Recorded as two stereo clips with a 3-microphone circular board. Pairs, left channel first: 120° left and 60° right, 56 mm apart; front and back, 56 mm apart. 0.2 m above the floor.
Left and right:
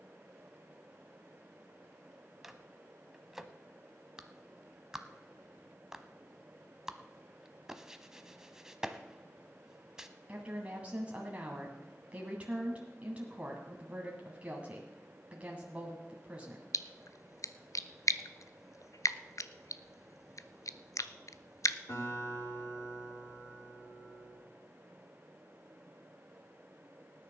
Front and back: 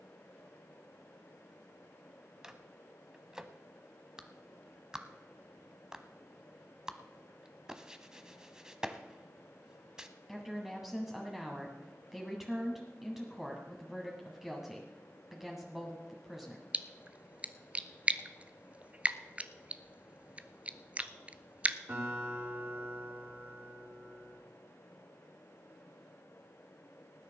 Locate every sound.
2.4 s a microwave: 135° right, 0.9 m
4.2 s a clap: 125° right, 0.8 m
10.3 s a woman speaking: 100° right, 1.7 m
16.7 s a splash: 115° left, 0.6 m
21.9 s a guitar: 130° left, 7 m